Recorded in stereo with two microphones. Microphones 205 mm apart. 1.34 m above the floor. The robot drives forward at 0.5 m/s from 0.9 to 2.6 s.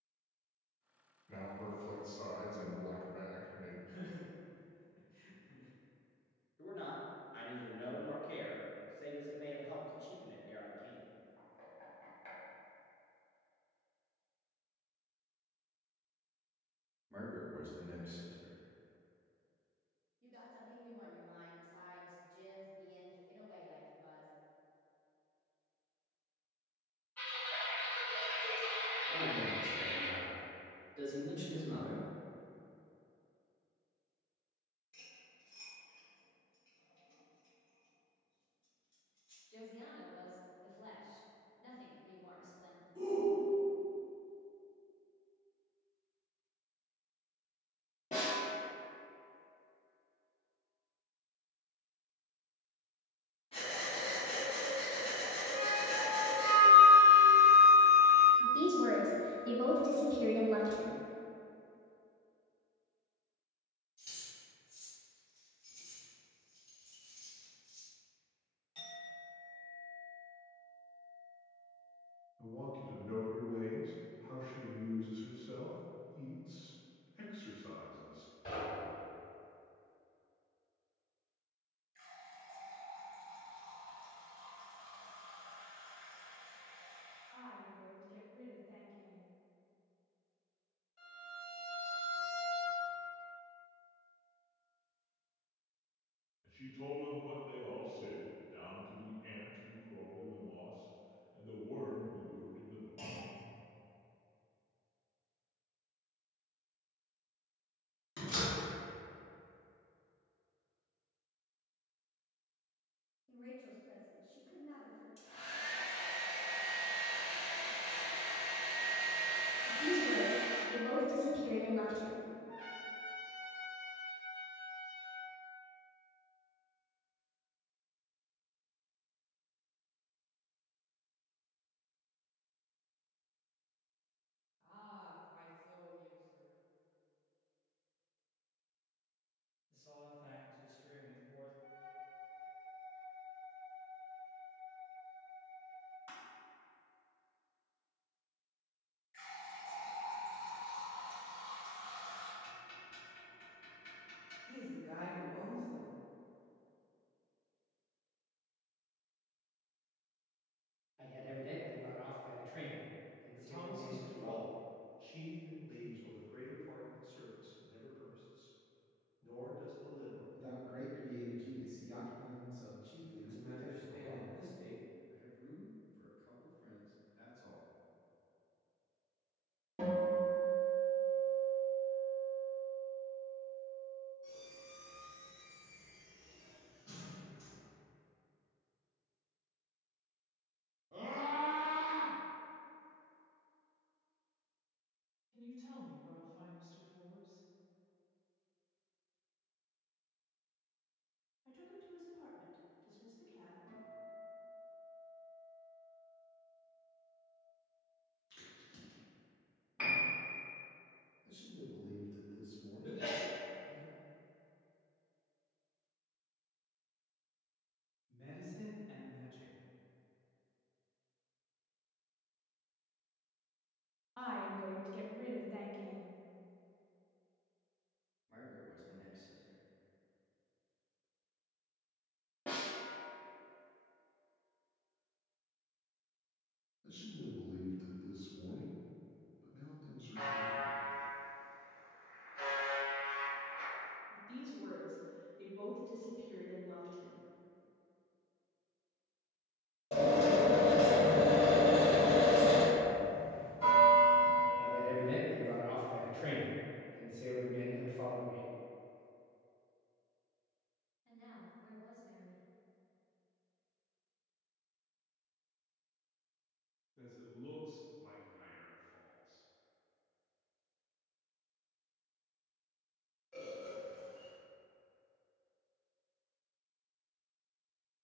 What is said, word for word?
Now her foot sides and black back make True or not, I neither know nor care, save as it may have helped to cheapen it ere I became. Margaret was the next sister. You got something new on your mind besides Jim's being taken away like he was. Oh, yeah, it's getting loud. Does he mention his mother? Josiana was the flesh. Nothing could be more resplendent. With these words, they both disappeared and left her. I want you to note her ways, how she amuses herself, eats, exercises. I am going to get rid of that game. She told them what they all said, down to the ant who crawled in the moss and the worm who lurked in the bush. In Rachel's presence, she could not have hurt. With these words, they both disappeared and left her. Ah, I so amused her. The solemn fact was streaming forth. He's the guy who owns them. I had evidently got off by the train. The Thomases were full. She leaves while the greater part of its surface never bursts, nor does the little. Without great creative genius, he occupied himself chiefly with matters spanning real estate. I have room for a couple friends, that's all. Can you tell me where I'll find Mister Forbes? I took him to his apartment, dismissed the cab. I shouldn't have believed it this morning. Medicine and magic. I am going to get rid of that game. Margaret was the next sister. I shouldn't have believed it this morning, but now things are changing. With these words, they both disappeared and left her. I had evidently got off by the train, and the sailor men had followed me. And now, where was Mary? Because it looks like Niagara Falls.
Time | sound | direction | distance
1.3 | a man speaking | 30° left (ahead or behind) | 1.1 m
3.9 | laughter | 45° left (ahead or behind) | 0.9 m
6.6 | a man speaking | 55° left (ahead or behind) | 0.6 m
11.4 | knocking | 35° left (ahead or behind) | 0.6 m
17.1 | a man speaking | 10° right (ahead or behind) | 0.7 m
20.2 | a woman speaking | 40° right (ahead or behind) | 0.8 m
27.2 | typing on a keyboard | 10° left (ahead or behind) | 0.7 m
29.1 | a man speaking | 20° right (ahead or behind) | 1.3 m
34.9 | cutlery clinking | 65° left (ahead or behind) | 1.0 m
39.5 | a woman speaking | 65° left (ahead or behind) | 1.0 m
43.0 | a shout | 25° right (ahead or behind) | 1.0 m
48.1 | a snare drum | 40° left (ahead or behind) | 0.9 m
53.5 | breathing | 30° left (ahead or behind) | 0.6 m
55.5 | a flute | 25° right (ahead or behind) | 1.2 m
58.4 | a woman speaking | 20° right (ahead or behind) | 0.5 m
64.0 | keys jangling | 45° left (ahead or behind) | 1.9 m
68.8 | a clink | 25° left (ahead or behind) | 1.1 m
72.4 | a man speaking | 25° left (ahead or behind) | 1.0 m
78.4 | knocking | 45° left (ahead or behind) | 1.7 m
82.0 | a running tap | 45° right (ahead or behind) | 0.5 m
87.3 | a woman speaking | 20° right (ahead or behind) | 1.0 m
91.0 | a violin | 40° left (ahead or behind) | 1.6 m
96.4 | a man speaking | 55° left (ahead or behind) | 1.2 m
103.0 | a clunk | 35° left (ahead or behind) | 0.7 m
108.2 | a door slam | 65° left (ahead or behind) | 1.0 m
113.3 | a woman speaking | 30° left (ahead or behind) | 0.6 m
115.2 | a hair dryer | 30° left (ahead or behind) | 0.6 m
119.6 | a woman speaking | 70° right (ahead or behind) | 0.8 m
122.5 | a trumpet | 70° left (ahead or behind) | 0.5 m
134.6 | a woman speaking | 55° left (ahead or behind) | 1.3 m
139.7 | a man speaking | 45° left (ahead or behind) | 1.8 m
141.6 | a flute | 60° left (ahead or behind) | 0.7 m
146.1 | crushing | 10° left (ahead or behind) | 1.5 m
149.1 | a running tap | 70° left (ahead or behind) | 1.2 m
152.4 | ticking | 45° left (ahead or behind) | 1.8 m
154.5 | a woman speaking | 55° left (ahead or behind) | 1.6 m
161.0 | a man speaking | centre (ahead or behind) | 1.2 m
163.3 | a man speaking | 25° left (ahead or behind) | 1.1 m
170.3 | a man speaking | 15° right (ahead or behind) | 0.8 m
173.2 | a man speaking | 65° left (ahead or behind) | 0.8 m
175.1 | a man speaking | 55° left (ahead or behind) | 1.6 m
179.8 | a guitar | 35° right (ahead or behind) | 0.6 m
184.2 | a squeak | 55° left (ahead or behind) | 1.1 m
190.9 | a scream | 40° right (ahead or behind) | 0.6 m
195.3 | a woman speaking | 40° left (ahead or behind) | 1.7 m
201.4 | a woman speaking | 20° left (ahead or behind) | 1.5 m
203.7 | a guitar | 15° right (ahead or behind) | 0.7 m
208.3 | a crack | 65° left (ahead or behind) | 0.7 m
209.8 | a piano | 5° right (ahead or behind) | 0.7 m
211.2 | a man speaking | 65° left (ahead or behind) | 1.1 m
212.8 | a sneeze | 65° left (ahead or behind) | 0.7 m
218.1 | a man speaking | 75° left (ahead or behind) | 0.9 m
224.2 | a woman speaking | 5° right (ahead or behind) | 0.5 m
228.3 | a man speaking | 50° left (ahead or behind) | 1.6 m
232.5 | a snare drum | 10° left (ahead or behind) | 0.5 m
236.8 | a man speaking | 65° left (ahead or behind) | 0.8 m
240.2 | a buzzer | 50° left (ahead or behind) | 0.7 m
244.1 | a woman speaking | 60° right (ahead or behind) | 0.8 m
249.9 | a drill | 30° left (ahead or behind) | 0.8 m
252.7 | a bell | 25° left (ahead or behind) | 1.1 m
254.6 | a man speaking | 5° left (ahead or behind) | 0.7 m
261.1 | a woman speaking | 30° left (ahead or behind) | 1.6 m
267.0 | a man speaking | 35° left (ahead or behind) | 1.0 m
273.3 | a bird | 5° left (ahead or behind) | 1.2 m